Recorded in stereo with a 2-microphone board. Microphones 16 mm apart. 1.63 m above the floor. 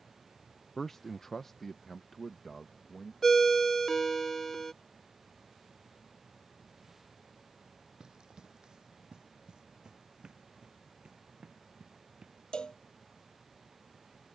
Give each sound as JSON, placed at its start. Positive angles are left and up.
{"t": 0.8, "sound": "a man speaking", "side_deg": 20}
{"t": 3.2, "sound": "a ringtone", "side_deg": 15}
{"t": 8.0, "sound": "running footsteps", "side_deg": -55}
{"t": 12.5, "sound": "a cowbell", "side_deg": 60}